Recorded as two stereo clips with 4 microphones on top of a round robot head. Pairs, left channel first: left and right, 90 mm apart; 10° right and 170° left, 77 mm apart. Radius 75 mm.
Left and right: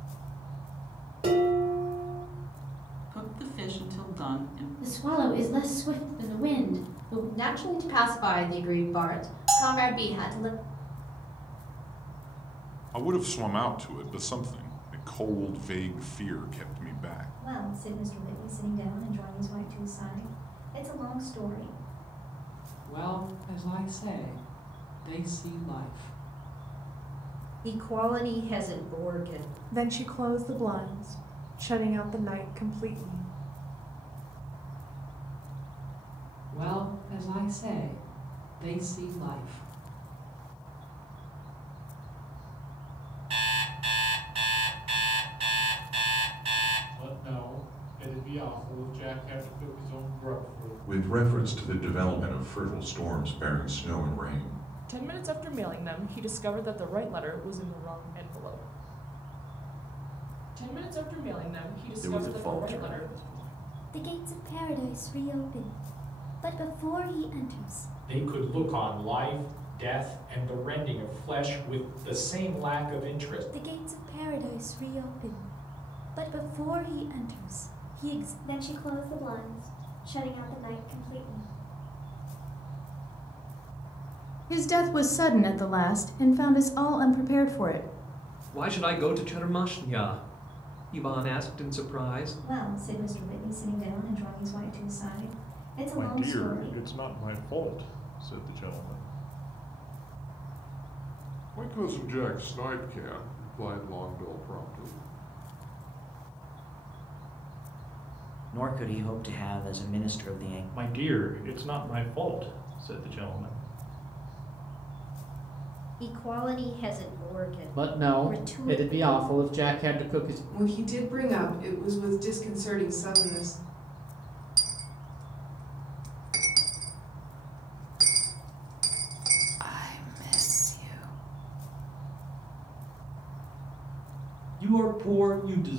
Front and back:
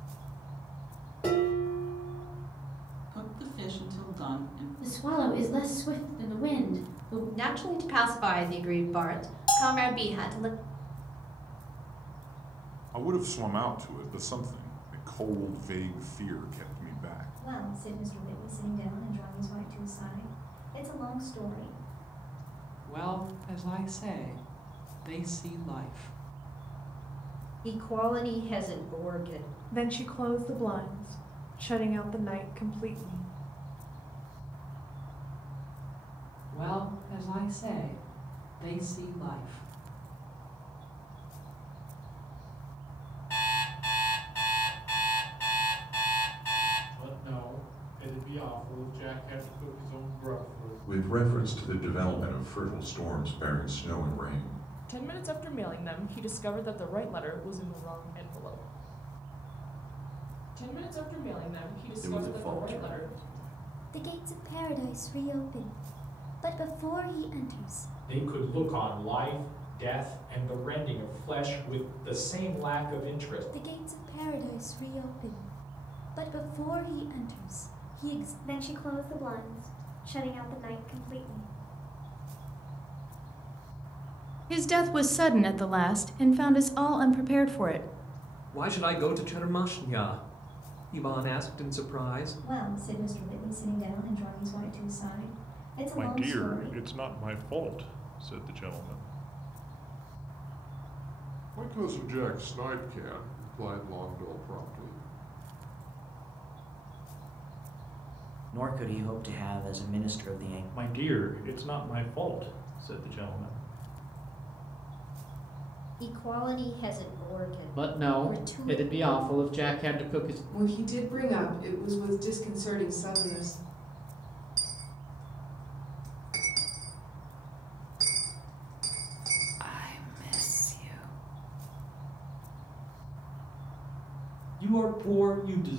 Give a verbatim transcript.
Cook the fish until done. And the swallow is less swift than the wind. Well, naturally to pacify the aggrieved Bart, Comrade B had to let... I would have swum out to it, but something, a cold, vague fear kept me back. Well, said Mister Whitley, sitting down and drawing his wife to his side, it's a long story. Well, as I say, they see life. Equality hasn't borgen. Then she closed the blinds, shutting out the night completely. Well, as I say, they see life. But no, it'd be awful if Jack had to cook his own grub for it. With reference to the development of fertile storms bearing snow and rain. Ten minutes after mailing them, he discovered that the right letter was in the wrong envelope. Ten minutes after mailing them, he discovered that the right letter... The gates of paradise reopen, but before he enters... They could look on life, death, and the rending of flesh with the same lack of interest. The gates of paradise reopen, but before he enters, he ex- Then she closed the blinds, shutting out the night completely. His death was sudden at the last, and found us all unprepared for it. Why should I go to Chermashnya? Ivan asked in surprise. Well, said Mister Whitley, sitting down and drawing his wife to his side, it's a my long dear, story. It's not my fault, said the gentleman. My cousin Jack Snipecat, replied Longbill promptly. Nor could he hope to have as a minister of the Yank. My dear, it's not my fault, said the gentleman. Equality hasn't borgen. But no, it'd be awful if Jack had to cook his... When he did bring up, it was with disconcerting suddenness. I miss you. You are poor, you deserve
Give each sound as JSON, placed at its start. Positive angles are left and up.
{"t": 1.2, "sound": "dishes clattering", "azimuth_deg": -85, "distance_m": 1.4}
{"t": 3.1, "sound": "a woman speaking", "azimuth_deg": -155, "distance_m": 1.1}
{"t": 4.8, "sound": "a woman speaking", "azimuth_deg": -45, "distance_m": 1.7}
{"t": 7.3, "sound": "a woman speaking", "azimuth_deg": 75, "distance_m": 1.2}
{"t": 9.5, "sound": "a bell", "azimuth_deg": -5, "distance_m": 0.6}
{"t": 12.9, "sound": "a man speaking", "azimuth_deg": 175, "distance_m": 0.5}
{"t": 17.4, "sound": "a woman speaking", "azimuth_deg": -45, "distance_m": 1.8}
{"t": 22.9, "sound": "a woman speaking", "azimuth_deg": 75, "distance_m": 1.0}
{"t": 27.6, "sound": "a woman speaking", "azimuth_deg": -70, "distance_m": 0.9}
{"t": 29.7, "sound": "a woman speaking", "azimuth_deg": -70, "distance_m": 0.8}
{"t": 36.5, "sound": "a woman speaking", "azimuth_deg": -45, "distance_m": 1.7}
{"t": 43.3, "sound": "an alarm clock", "azimuth_deg": -75, "distance_m": 1.9}
{"t": 47.0, "sound": "a man speaking", "azimuth_deg": -65, "distance_m": 2.5}
{"t": 50.9, "sound": "a man speaking", "azimuth_deg": 10, "distance_m": 2.0}
{"t": 54.9, "sound": "a woman speaking", "azimuth_deg": -45, "distance_m": 0.5}
{"t": 60.6, "sound": "a woman speaking", "azimuth_deg": -50, "distance_m": 2.0}
{"t": 62.0, "sound": "a man speaking", "azimuth_deg": -140, "distance_m": 0.6}
{"t": 63.9, "sound": "a woman speaking", "azimuth_deg": 30, "distance_m": 0.7}
{"t": 68.1, "sound": "a man speaking", "azimuth_deg": -60, "distance_m": 2.0}
{"t": 73.5, "sound": "a woman speaking", "azimuth_deg": -40, "distance_m": 0.7}
{"t": 78.4, "sound": "a woman speaking", "azimuth_deg": 60, "distance_m": 1.3}
{"t": 84.5, "sound": "a woman speaking", "azimuth_deg": 75, "distance_m": 0.5}
{"t": 88.5, "sound": "a man speaking", "azimuth_deg": 20, "distance_m": 0.6}
{"t": 92.4, "sound": "a woman speaking", "azimuth_deg": 5, "distance_m": 2.0}
{"t": 95.9, "sound": "a man speaking", "azimuth_deg": 90, "distance_m": 0.6}
{"t": 101.6, "sound": "a man speaking", "azimuth_deg": 140, "distance_m": 0.7}
{"t": 108.5, "sound": "a man speaking", "azimuth_deg": 140, "distance_m": 0.7}
{"t": 110.7, "sound": "a man speaking", "azimuth_deg": -30, "distance_m": 0.9}
{"t": 116.0, "sound": "a woman speaking", "azimuth_deg": 10, "distance_m": 0.8}
{"t": 117.8, "sound": "a man speaking", "azimuth_deg": -85, "distance_m": 0.5}
{"t": 120.5, "sound": "a woman speaking", "azimuth_deg": 5, "distance_m": 2.5}
{"t": 123.2, "sound": "a dropped coin", "azimuth_deg": -130, "distance_m": 0.5}
{"t": 129.6, "sound": "whispering", "azimuth_deg": -125, "distance_m": 0.7}
{"t": 134.6, "sound": "a man speaking", "azimuth_deg": -45, "distance_m": 1.2}